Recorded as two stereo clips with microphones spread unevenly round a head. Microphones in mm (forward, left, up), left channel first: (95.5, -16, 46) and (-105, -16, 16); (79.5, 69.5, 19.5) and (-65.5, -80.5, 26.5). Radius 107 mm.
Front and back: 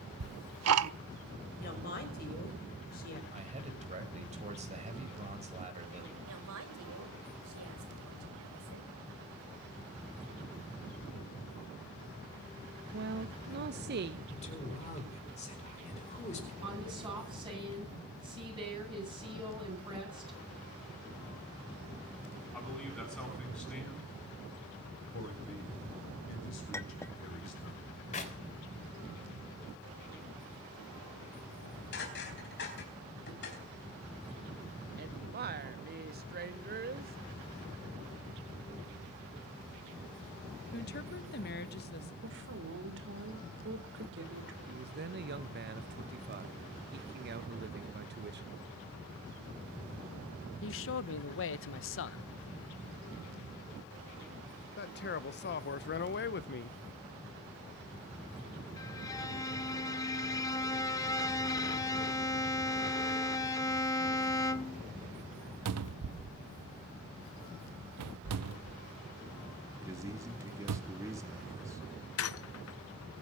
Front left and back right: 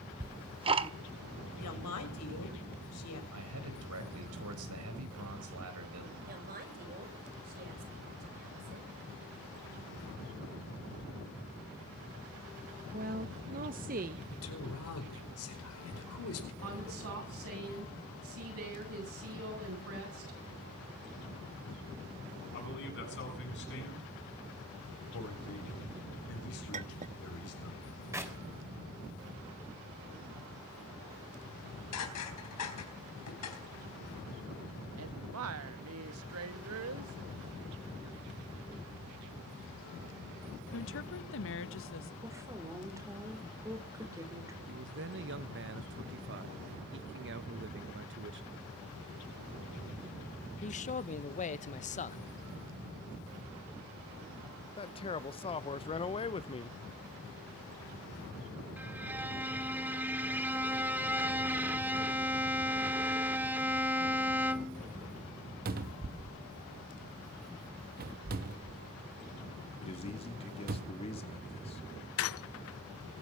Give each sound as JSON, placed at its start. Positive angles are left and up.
{"t": 0.2, "sound": "ticking", "azimuth_deg": 160, "distance_m": 0.7}
{"t": 1.6, "sound": "a woman speaking", "azimuth_deg": 50, "distance_m": 6.0}
{"t": 3.3, "sound": "a man speaking", "azimuth_deg": -120, "distance_m": 4.5}
{"t": 6.2, "sound": "a woman speaking", "azimuth_deg": 175, "distance_m": 5.0}
{"t": 12.9, "sound": "a woman speaking", "azimuth_deg": 180, "distance_m": 0.9}
{"t": 14.3, "sound": "a man speaking", "azimuth_deg": 60, "distance_m": 4.5}
{"t": 16.6, "sound": "a woman speaking", "azimuth_deg": -115, "distance_m": 9.0}
{"t": 22.5, "sound": "a man speaking", "azimuth_deg": 85, "distance_m": 8.0}
{"t": 25.1, "sound": "a man speaking", "azimuth_deg": 35, "distance_m": 7.0}
{"t": 26.7, "sound": "a clink", "azimuth_deg": -75, "distance_m": 0.9}
{"t": 28.1, "sound": "a clap", "azimuth_deg": -55, "distance_m": 3.5}
{"t": 31.5, "sound": "dishes clattering", "azimuth_deg": 40, "distance_m": 4.0}
{"t": 35.0, "sound": "a woman speaking", "azimuth_deg": -145, "distance_m": 1.6}
{"t": 40.7, "sound": "a woman speaking", "azimuth_deg": 40, "distance_m": 1.2}
{"t": 42.2, "sound": "a woman speaking", "azimuth_deg": 150, "distance_m": 3.5}
{"t": 44.7, "sound": "a man speaking", "azimuth_deg": -160, "distance_m": 1.0}
{"t": 50.6, "sound": "a man speaking", "azimuth_deg": -5, "distance_m": 0.8}
{"t": 54.8, "sound": "a man speaking", "azimuth_deg": -5, "distance_m": 0.8}
{"t": 58.8, "sound": "a violin", "azimuth_deg": -55, "distance_m": 0.7}
{"t": 65.7, "sound": "a cupboard door", "azimuth_deg": 180, "distance_m": 0.5}
{"t": 69.8, "sound": "a man speaking", "azimuth_deg": 105, "distance_m": 2.5}
{"t": 72.2, "sound": "a squeak", "azimuth_deg": 25, "distance_m": 0.7}